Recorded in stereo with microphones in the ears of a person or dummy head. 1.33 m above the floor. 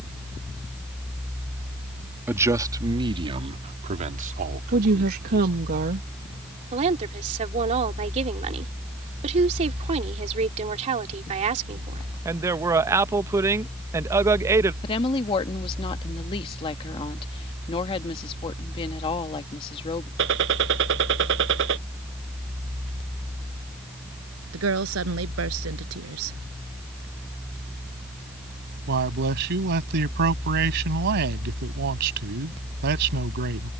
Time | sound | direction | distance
2.3 | a man speaking | 15° right (ahead or behind) | ?
4.7 | a woman speaking | 50° right (ahead or behind) | ?
6.7 | a woman speaking | 35° right (ahead or behind) | ?
12.2 | a man speaking | 15° right (ahead or behind) | ?
14.8 | a woman speaking | 30° left (ahead or behind) | ?
20.2 | a gunshot | 70° right (ahead or behind) | ?
24.5 | a woman speaking | 85° right | ?
28.9 | a man speaking | 60° right (ahead or behind) | ?